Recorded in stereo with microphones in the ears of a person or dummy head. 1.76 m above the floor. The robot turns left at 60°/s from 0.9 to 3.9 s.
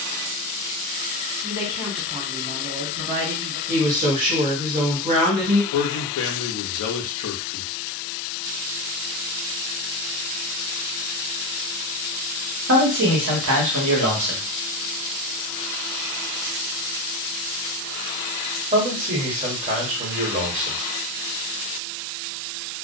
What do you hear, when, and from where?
1.4 s a woman speaking: 25° left, 1.2 m; by 3.6 s 105° right, 1.2 m
3.7 s a woman speaking: 30° right (ahead or behind), 1.4 m; by 5.6 s 45° right (ahead or behind), 1.4 m
5.7 s a man speaking: 65° left (ahead or behind), 0.7 m
12.7 s a man speaking: 60° right (ahead or behind), 1.1 m
18.7 s a man speaking: 35° right (ahead or behind), 1.2 m